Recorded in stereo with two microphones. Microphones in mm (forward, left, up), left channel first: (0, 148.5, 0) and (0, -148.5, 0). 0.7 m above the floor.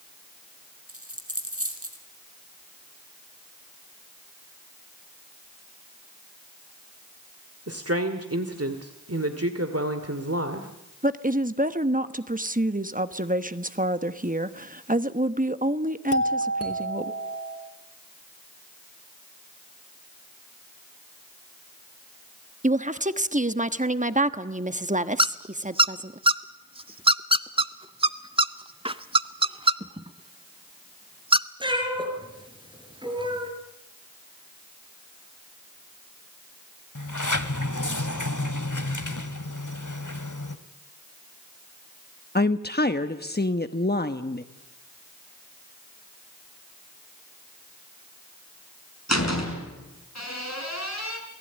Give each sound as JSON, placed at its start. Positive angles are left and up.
{"t": 0.9, "sound": "a dropped coin", "side_deg": -50, "distance_m": 4.0}
{"t": 7.7, "sound": "a woman speaking", "side_deg": -55, "distance_m": 1.9}
{"t": 11.0, "sound": "a woman speaking", "side_deg": -25, "distance_m": 1.1}
{"t": 16.1, "sound": "a doorbell", "side_deg": 50, "distance_m": 3.5}
{"t": 22.6, "sound": "a woman speaking", "side_deg": -25, "distance_m": 1.1}
{"t": 25.2, "sound": "a squeak", "side_deg": -20, "distance_m": 0.7}
{"t": 31.6, "sound": "a cat meowing", "side_deg": -15, "distance_m": 5.5}
{"t": 37.0, "sound": "a sliding door", "side_deg": 85, "distance_m": 1.6}
{"t": 42.4, "sound": "a woman speaking", "side_deg": 35, "distance_m": 0.9}
{"t": 49.1, "sound": "a door slam", "side_deg": 60, "distance_m": 5.5}